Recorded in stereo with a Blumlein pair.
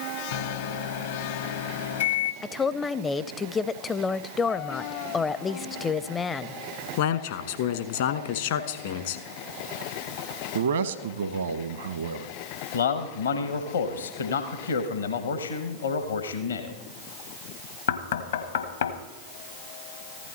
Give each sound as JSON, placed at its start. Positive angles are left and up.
{"t": 0.3, "sound": "a microwave", "azimuth_deg": 60, "distance_m": 1.0}
{"t": 2.4, "sound": "a woman speaking", "azimuth_deg": 15, "distance_m": 0.5}
{"t": 7.0, "sound": "a man speaking", "azimuth_deg": 55, "distance_m": 1.1}
{"t": 10.6, "sound": "a man speaking", "azimuth_deg": -65, "distance_m": 0.9}
{"t": 12.7, "sound": "a man speaking", "azimuth_deg": 70, "distance_m": 1.1}
{"t": 17.9, "sound": "knocking", "azimuth_deg": 65, "distance_m": 1.1}